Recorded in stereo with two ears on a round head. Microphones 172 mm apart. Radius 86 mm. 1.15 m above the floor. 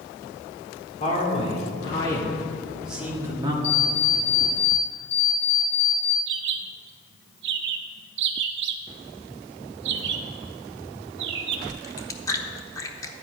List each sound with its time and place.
1.0 s a man speaking: 35° left (ahead or behind), 2.5 m; by 3.5 s 25° right (ahead or behind), 1.8 m
3.6 s an alarm clock: 60° left (ahead or behind), 1.8 m
6.3 s a bird: 60° right (ahead or behind), 0.9 m
11.8 s chewing: 20° left (ahead or behind), 1.0 m